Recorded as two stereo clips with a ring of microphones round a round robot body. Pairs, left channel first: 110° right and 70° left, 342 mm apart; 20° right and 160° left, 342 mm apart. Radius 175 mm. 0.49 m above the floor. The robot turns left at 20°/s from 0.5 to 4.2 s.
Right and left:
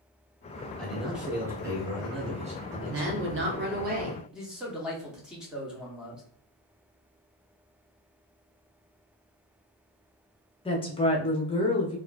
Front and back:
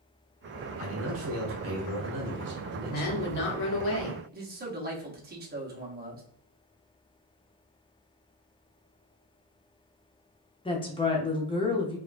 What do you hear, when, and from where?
0.8 s a man speaking: 160° left, 1.1 m; by 3.4 s 110° left, 1.1 m
2.9 s a woman speaking: 35° left, 0.9 m; by 4.2 s 10° left, 0.9 m
4.3 s a man speaking: 155° left, 0.8 m
10.7 s a woman speaking: 70° right, 0.7 m